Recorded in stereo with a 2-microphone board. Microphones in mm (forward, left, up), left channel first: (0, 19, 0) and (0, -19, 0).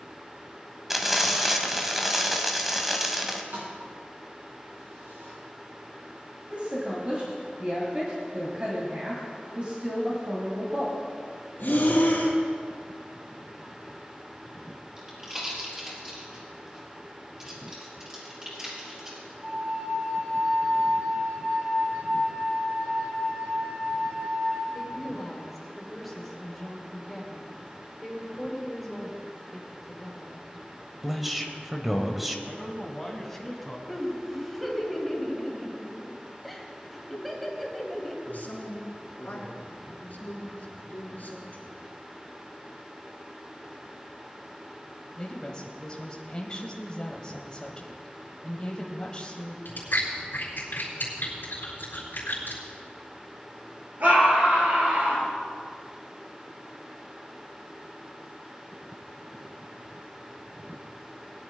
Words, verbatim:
This accomplished, the outfit, though cut in half, was still a formidable bulk. It realized the curses on Jean Prouvaire. They were forty years old. It had forgotten. Flesh for dogs. I don't know why you're still talking. There's something violent in his movement during the search. Lady Russell was most anxiously zealous on the subject, and gave it much scrutiny.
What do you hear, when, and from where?
0.9 s frying: 5° right (ahead or behind), 1.2 m
3.5 s a thud: 90° right, 5 m
6.5 s a woman speaking: 35° right (ahead or behind), 2 m
11.6 s breathing: 70° left (ahead or behind), 4 m
15.0 s a pop: 20° right (ahead or behind), 4 m
19.4 s a flute: 75° right (ahead or behind), 3.5 m
24.7 s a woman speaking: centre (ahead or behind), 5 m
31.0 s a man speaking: 5° right (ahead or behind), 0.9 m
32.5 s a man speaking: 5° left (ahead or behind), 1.9 m
33.9 s laughter: centre (ahead or behind), 1.8 m
38.2 s a man speaking: 60° left (ahead or behind), 3.5 m
45.2 s a woman speaking: 25° left (ahead or behind), 1.1 m
49.6 s chewing: 70° left (ahead or behind), 4 m
54.0 s a scream: 55° right (ahead or behind), 4 m